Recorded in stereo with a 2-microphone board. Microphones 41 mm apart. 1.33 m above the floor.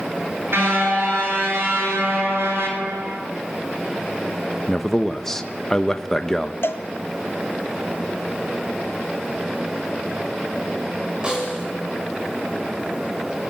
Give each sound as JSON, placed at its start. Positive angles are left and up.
{"t": 0.5, "sound": "a car horn", "side_deg": -70, "distance_m": 8.5}
{"t": 4.7, "sound": "a man speaking", "side_deg": 10, "distance_m": 1.4}
{"t": 6.6, "sound": "a cowbell", "side_deg": 65, "distance_m": 0.9}
{"t": 11.2, "sound": "a snare drum", "side_deg": -25, "distance_m": 7.5}